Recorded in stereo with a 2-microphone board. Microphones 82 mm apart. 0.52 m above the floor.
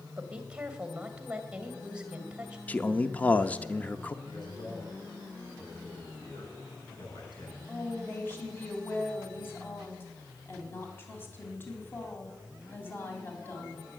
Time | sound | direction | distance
0.2 | a woman speaking | 10° right (ahead or behind) | 2.5 m
2.7 | a man speaking | 20° left (ahead or behind) | 0.7 m
4.2 | a man speaking | 60° left (ahead or behind) | 7.5 m
7.7 | a woman speaking | 25° left (ahead or behind) | 4 m